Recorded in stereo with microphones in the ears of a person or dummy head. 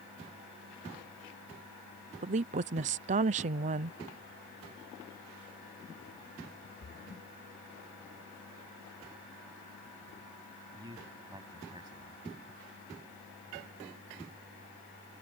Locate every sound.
2.2 s a woman speaking: 40° right (ahead or behind)
6.8 s a splash: 40° left (ahead or behind)
10.7 s a man speaking: 20° right (ahead or behind)